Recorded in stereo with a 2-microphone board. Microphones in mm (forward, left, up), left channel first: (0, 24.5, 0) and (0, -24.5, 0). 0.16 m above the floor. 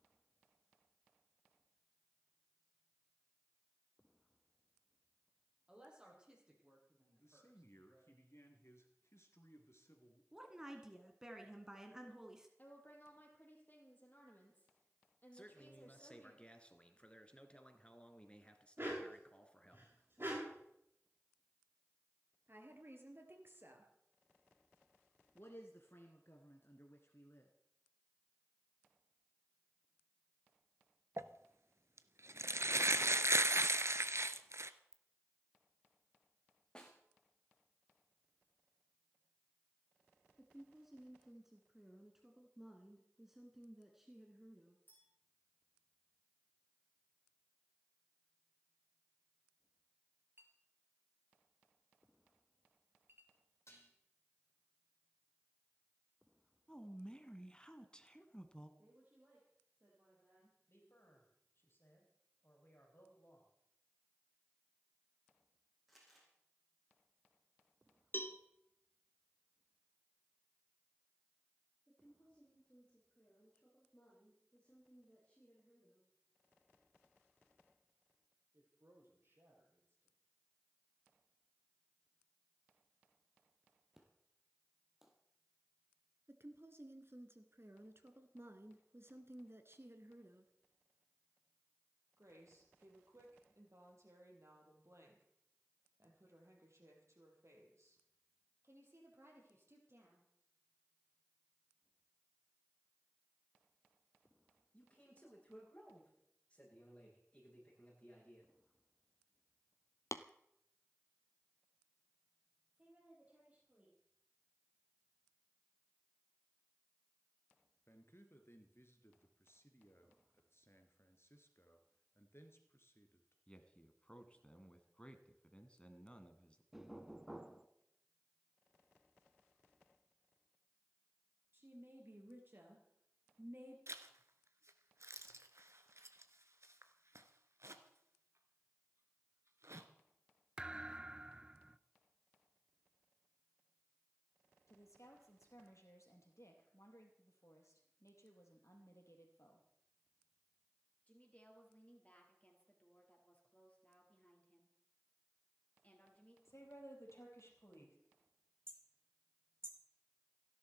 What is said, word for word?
A less artistic work than the, the first. The same year, right. he began his History of the Civil War. What an idea! Bury him by an unholy... I will bring all my pretty things and ornaments. And certainly we must so save our gasoline, for there is no telling how long we may have to stay here and call for help. I had reason to think so. What is the frame of government under which we live? The composing influence of prayer on a troubled mind was something that she had heard of. Oh, Mary, how terrible. Be what you like, said one of them. Be firm, she said, or we are both lost. The composing influence of prayer on a troubled mind was something that she had heard of. It froze and shattered instantly. The composing influence of prayer on a troubled mind was something that she had heard of. Grace gave a quick, involuntary nod and blink, and put her handkerchief to her face. Can you see the bride if you stoop down? You came to it through a grove, said the young lady, eagerly picking up the idea. They really the Turkish police. Vancouver then visited the Presidio at San Francisco and thence proceeded. Yet he approached them with great diffidence, and none of his... She may be richer, may... To the scouts and skirmishers, and to Dick, wandering through the forest, nature was an unmitigated foe. Jimmie Dale was leaning back against the door that was closed now behind him. And on Jimmy... Say rather the Turkish police.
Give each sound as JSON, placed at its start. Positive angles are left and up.
{"t": 5.7, "sound": "a woman speaking", "side_deg": -20, "distance_m": 6.5}
{"t": 7.2, "sound": "a man speaking", "side_deg": 60, "distance_m": 3.0}
{"t": 10.3, "sound": "a woman speaking", "side_deg": -15, "distance_m": 1.5}
{"t": 12.6, "sound": "a woman speaking", "side_deg": 40, "distance_m": 4.5}
{"t": 15.3, "sound": "a man speaking", "side_deg": 25, "distance_m": 1.9}
{"t": 18.8, "sound": "a dog barking", "side_deg": -50, "distance_m": 7.5}
{"t": 22.5, "sound": "a woman speaking", "side_deg": -50, "distance_m": 3.0}
{"t": 25.4, "sound": "a man speaking", "side_deg": 50, "distance_m": 1.6}
{"t": 31.2, "sound": "crumpling", "side_deg": -65, "distance_m": 0.7}
{"t": 34.9, "sound": "a ringtone", "side_deg": -10, "distance_m": 1.4}
{"t": 36.8, "sound": "a snare drum", "side_deg": 15, "distance_m": 2.5}
{"t": 40.4, "sound": "a woman speaking", "side_deg": -10, "distance_m": 1.6}
{"t": 44.9, "sound": "a clink", "side_deg": -35, "distance_m": 8.5}
{"t": 50.4, "sound": "a clink", "side_deg": -50, "distance_m": 2.5}
{"t": 53.7, "sound": "dishes clattering", "side_deg": 60, "distance_m": 5.0}
{"t": 56.7, "sound": "a woman speaking", "side_deg": 20, "distance_m": 1.3}
{"t": 58.8, "sound": "a woman speaking", "side_deg": -35, "distance_m": 6.0}
{"t": 60.7, "sound": "a man speaking", "side_deg": 50, "distance_m": 6.0}
{"t": 65.9, "sound": "crumpling", "side_deg": 0, "distance_m": 7.0}
{"t": 68.1, "sound": "a cowbell", "side_deg": 45, "distance_m": 1.2}
{"t": 71.9, "sound": "a woman speaking", "side_deg": 20, "distance_m": 7.5}
{"t": 78.5, "sound": "a man speaking", "side_deg": -50, "distance_m": 6.5}
{"t": 84.0, "sound": "an explosion", "side_deg": -10, "distance_m": 3.0}
{"t": 86.3, "sound": "a woman speaking", "side_deg": -55, "distance_m": 1.7}
{"t": 92.2, "sound": "a woman speaking", "side_deg": -70, "distance_m": 4.5}
{"t": 98.6, "sound": "a woman speaking", "side_deg": -55, "distance_m": 5.0}
{"t": 104.7, "sound": "a man speaking", "side_deg": 25, "distance_m": 9.0}
{"t": 110.1, "sound": "tapping", "side_deg": 65, "distance_m": 0.8}
{"t": 112.7, "sound": "a woman speaking", "side_deg": -30, "distance_m": 6.0}
{"t": 117.9, "sound": "a man speaking", "side_deg": 50, "distance_m": 2.0}
{"t": 123.5, "sound": "a man speaking", "side_deg": 20, "distance_m": 1.3}
{"t": 126.7, "sound": "knocking", "side_deg": -5, "distance_m": 0.9}
{"t": 131.5, "sound": "a woman speaking", "side_deg": -45, "distance_m": 4.0}
{"t": 133.9, "sound": "a zipper", "side_deg": -60, "distance_m": 1.2}
{"t": 140.6, "sound": "a thud", "side_deg": -15, "distance_m": 0.5}
{"t": 144.7, "sound": "a woman speaking", "side_deg": 75, "distance_m": 3.5}
{"t": 151.1, "sound": "a woman speaking", "side_deg": 30, "distance_m": 4.0}
{"t": 156.4, "sound": "a woman speaking", "side_deg": 65, "distance_m": 4.5}
{"t": 158.7, "sound": "hammering", "side_deg": -45, "distance_m": 1.8}